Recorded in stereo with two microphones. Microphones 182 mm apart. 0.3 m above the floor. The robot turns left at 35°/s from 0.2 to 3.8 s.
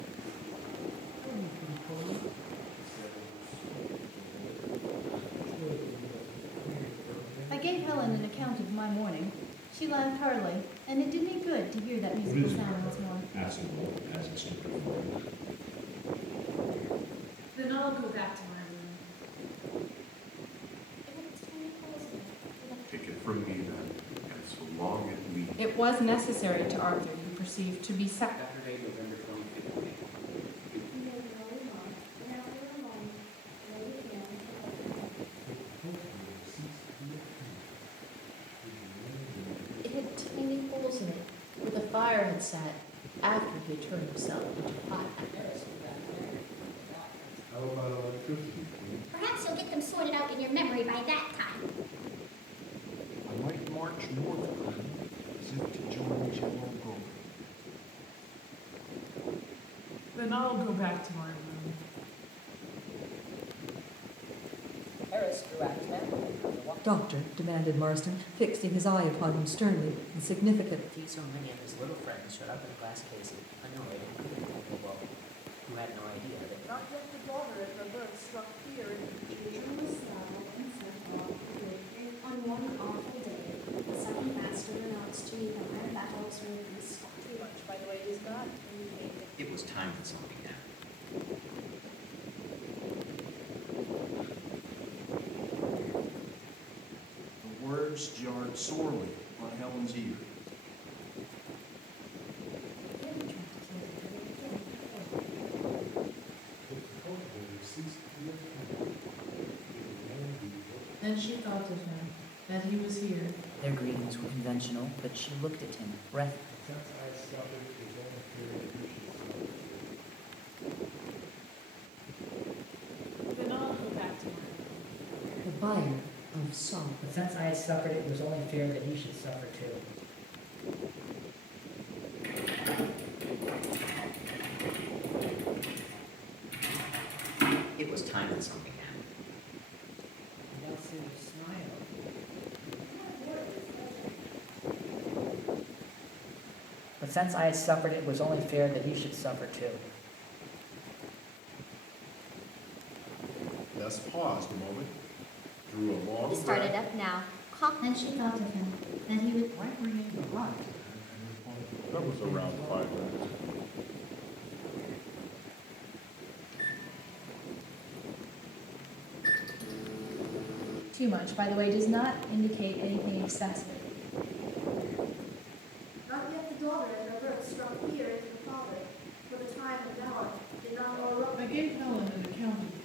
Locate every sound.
1.2 s a man speaking: 30° right, 2.5 m; by 8.5 s 120° right, 2.5 m
7.5 s a woman speaking: 40° left (ahead or behind), 1.4 m
12.2 s a man speaking: 55° right (ahead or behind), 3 m
17.6 s a woman speaking: 70° right (ahead or behind), 4 m
21.1 s a woman speaking: centre (ahead or behind), 2 m
22.9 s a man speaking: 10° right (ahead or behind), 2.0 m
25.6 s a woman speaking: 30° left (ahead or behind), 1.5 m
28.4 s a man speaking: 70° right (ahead or behind), 4 m
30.9 s a woman speaking: 65° right (ahead or behind), 6 m
35.5 s a man speaking: 60° right (ahead or behind), 3 m
39.8 s a woman speaking: 30° right (ahead or behind), 1.8 m
45.3 s a man speaking: 80° right, 4 m
47.5 s a man speaking: 35° right (ahead or behind), 3 m
49.1 s a woman speaking: 60° right (ahead or behind), 1.7 m
53.3 s a man speaking: 10° left (ahead or behind), 1.5 m
60.1 s a woman speaking: 15° left (ahead or behind), 2 m
65.1 s a man speaking: 10° left (ahead or behind), 1.3 m
66.8 s a woman speaking: 30° right (ahead or behind), 1.0 m
70.9 s a man speaking: 30° right (ahead or behind), 1.3 m
76.7 s a woman speaking: 15° left (ahead or behind), 1.5 m
79.3 s a woman speaking: 75° right (ahead or behind), 5.5 m
82.2 s a woman speaking: 25° right (ahead or behind), 3 m
87.2 s a woman speaking: 15° left (ahead or behind), 1.4 m
89.4 s a man speaking: 60° right (ahead or behind), 1.8 m
91.8 s a snare drum: 75° right (ahead or behind), 6 m
97.4 s a man speaking: 5° right (ahead or behind), 1.6 m
102.9 s a woman speaking: 20° left (ahead or behind), 2 m
106.7 s a man speaking: 65° right (ahead or behind), 5.5 m
111.0 s a woman speaking: 75° right (ahead or behind), 5 m
113.6 s a man speaking: 5° left (ahead or behind), 0.9 m
116.5 s a man speaking: 75° right (ahead or behind), 6 m
123.3 s a woman speaking: 40° right (ahead or behind), 1.4 m
125.5 s a woman speaking: 30° right (ahead or behind), 1.4 m
127.0 s a man speaking: 75° right (ahead or behind), 4 m
132.2 s typing on a keyboard: 75° right (ahead or behind), 2.5 m
137.8 s a man speaking: 50° right (ahead or behind), 2 m
140.5 s a woman speaking: 55° right (ahead or behind), 2.5 m
142.8 s a woman speaking: 70° right (ahead or behind), 6.5 m
147.0 s a man speaking: 20° right (ahead or behind), 1.1 m
153.8 s a man speaking: 20° left (ahead or behind), 1.4 m
156.3 s a woman speaking: centre (ahead or behind), 1.1 m
157.8 s a woman speaking: 45° right (ahead or behind), 3 m
159.5 s a man speaking: 10° right (ahead or behind), 2 m
161.9 s a man speaking: 25° left (ahead or behind), 1.0 m
166.5 s a microwave: 20° left (ahead or behind), 0.7 m
170.9 s a woman speaking: 15° right (ahead or behind), 1.7 m
176.1 s a woman speaking: 75° right (ahead or behind), 5 m
181.4 s a woman speaking: 55° right (ahead or behind), 1.8 m